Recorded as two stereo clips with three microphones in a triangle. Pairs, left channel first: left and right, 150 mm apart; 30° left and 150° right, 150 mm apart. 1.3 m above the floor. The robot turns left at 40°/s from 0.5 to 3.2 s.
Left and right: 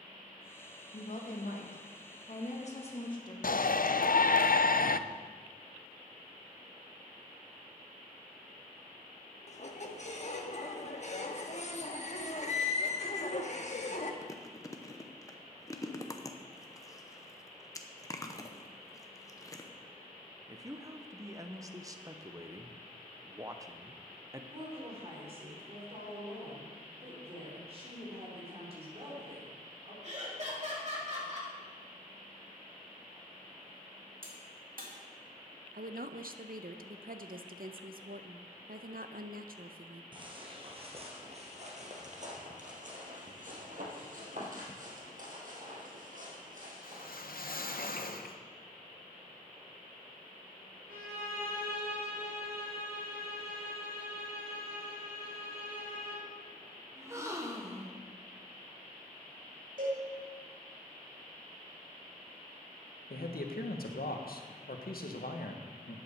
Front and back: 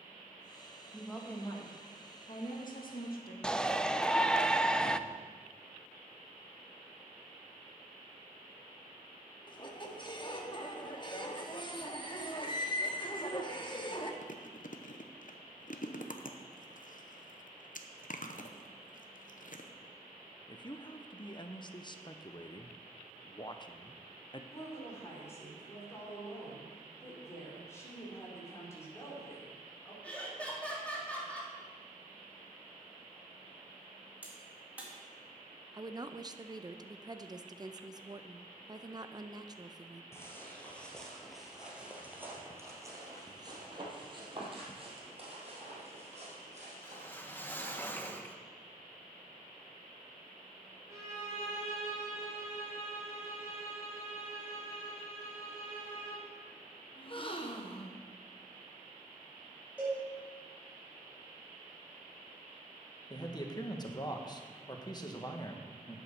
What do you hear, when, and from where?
0.9 s a woman speaking: 120° left, 1.9 m; by 3.3 s 30° left, 1.9 m
3.4 s a shout: 115° left, 0.5 m
9.5 s a squeak: 80° left, 1.0 m
14.2 s chewing: 25° left, 0.8 m
20.5 s a woman speaking: 25° right, 0.8 m
24.5 s a woman speaking: 40° right, 4 m
30.0 s laughter: 50° right, 3.5 m
34.2 s a crack: 70° right, 2 m
35.7 s a woman speaking: 85° right, 0.7 m
40.1 s footsteps: 40° right, 2 m; by 47.8 s 120° right, 4.5 m
46.8 s a whoosh: 105° left, 0.8 m
50.9 s a violin: 80° right, 4.5 m
57.0 s a gasp: 20° right, 1.1 m
59.8 s a cowbell: 70° right, 5.5 m
63.1 s a man speaking: 90° left, 1.2 m